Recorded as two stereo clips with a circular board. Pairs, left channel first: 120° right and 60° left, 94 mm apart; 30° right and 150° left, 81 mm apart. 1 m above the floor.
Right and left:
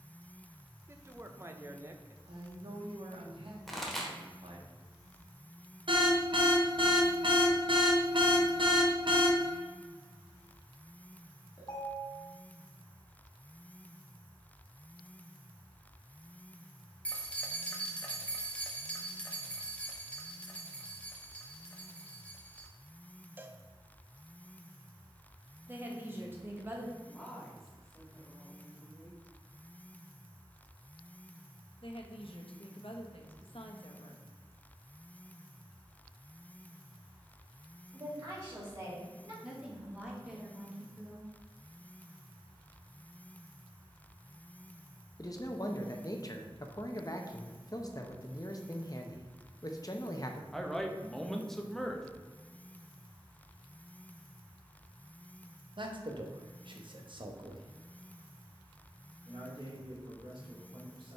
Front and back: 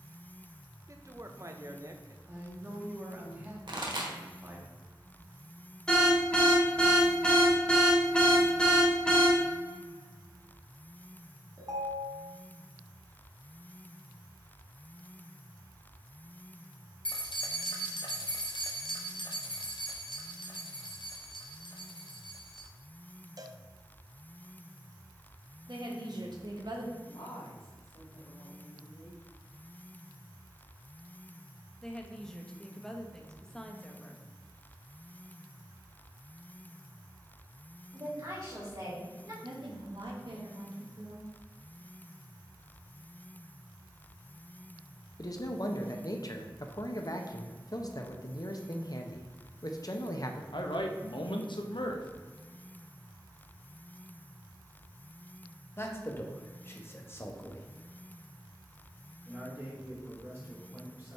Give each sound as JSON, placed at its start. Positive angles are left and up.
{"t": 0.9, "sound": "a man speaking", "azimuth_deg": 115, "distance_m": 0.6}
{"t": 2.2, "sound": "a man speaking", "azimuth_deg": 85, "distance_m": 1.4}
{"t": 3.7, "sound": "a pop", "azimuth_deg": 150, "distance_m": 1.3}
{"t": 5.9, "sound": "an alarm", "azimuth_deg": 45, "distance_m": 1.4}
{"t": 11.6, "sound": "a ringtone", "azimuth_deg": -165, "distance_m": 1.9}
{"t": 17.1, "sound": "keys jangling", "azimuth_deg": -45, "distance_m": 1.0}
{"t": 23.4, "sound": "a cowbell", "azimuth_deg": 125, "distance_m": 0.5}
{"t": 25.7, "sound": "a woman speaking", "azimuth_deg": 125, "distance_m": 1.3}
{"t": 27.1, "sound": "a woman speaking", "azimuth_deg": -35, "distance_m": 1.8}
{"t": 31.8, "sound": "a woman speaking", "azimuth_deg": -110, "distance_m": 1.0}
{"t": 37.9, "sound": "a woman speaking", "azimuth_deg": 110, "distance_m": 2.5}
{"t": 39.4, "sound": "a woman speaking", "azimuth_deg": 140, "distance_m": 1.4}
{"t": 45.2, "sound": "a man speaking", "azimuth_deg": -70, "distance_m": 0.6}
{"t": 50.5, "sound": "a man speaking", "azimuth_deg": -35, "distance_m": 0.8}
{"t": 55.8, "sound": "a man speaking", "azimuth_deg": 30, "distance_m": 1.0}
{"t": 59.2, "sound": "a man speaking", "azimuth_deg": 95, "distance_m": 2.5}